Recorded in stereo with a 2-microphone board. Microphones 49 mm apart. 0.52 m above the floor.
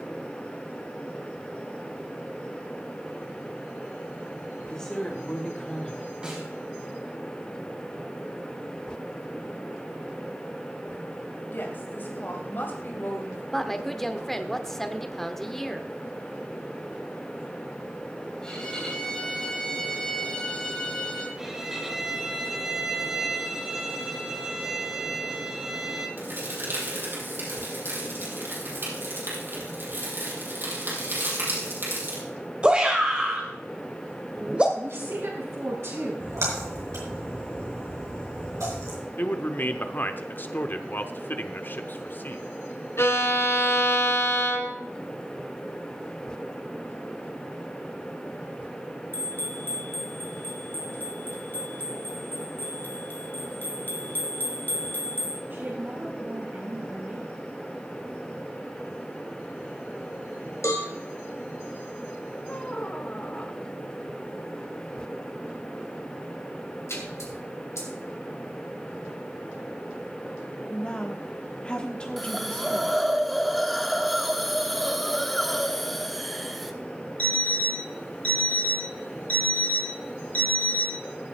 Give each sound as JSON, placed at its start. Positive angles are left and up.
{"t": 4.6, "sound": "a woman speaking", "side_deg": 15, "distance_m": 1.6}
{"t": 6.2, "sound": "a snare drum", "side_deg": -15, "distance_m": 4.0}
{"t": 11.5, "sound": "a woman speaking", "side_deg": 40, "distance_m": 3.0}
{"t": 13.5, "sound": "a woman speaking", "side_deg": 5, "distance_m": 1.0}
{"t": 18.4, "sound": "a violin", "side_deg": 15, "distance_m": 4.5}
{"t": 21.4, "sound": "a violin", "side_deg": -10, "distance_m": 2.5}
{"t": 26.2, "sound": "a crack", "side_deg": -50, "distance_m": 4.5}
{"t": 32.6, "sound": "a shout", "side_deg": -20, "distance_m": 2.0}
{"t": 34.8, "sound": "a woman speaking", "side_deg": -60, "distance_m": 5.0}
{"t": 36.2, "sound": "a splash", "side_deg": -80, "distance_m": 5.0}
{"t": 39.2, "sound": "a man speaking", "side_deg": 45, "distance_m": 1.0}
{"t": 43.0, "sound": "a violin", "side_deg": 60, "distance_m": 1.6}
{"t": 49.1, "sound": "a bell", "side_deg": 40, "distance_m": 1.9}
{"t": 55.5, "sound": "a woman speaking", "side_deg": -45, "distance_m": 3.5}
{"t": 60.6, "sound": "a cowbell", "side_deg": 70, "distance_m": 1.9}
{"t": 62.4, "sound": "a squeak", "side_deg": 25, "distance_m": 0.7}
{"t": 66.9, "sound": "a splash", "side_deg": 70, "distance_m": 3.0}
{"t": 70.7, "sound": "a woman speaking", "side_deg": 20, "distance_m": 1.2}
{"t": 72.2, "sound": "a hiss", "side_deg": 0, "distance_m": 1.0}
{"t": 77.2, "sound": "an alarm clock", "side_deg": 30, "distance_m": 3.5}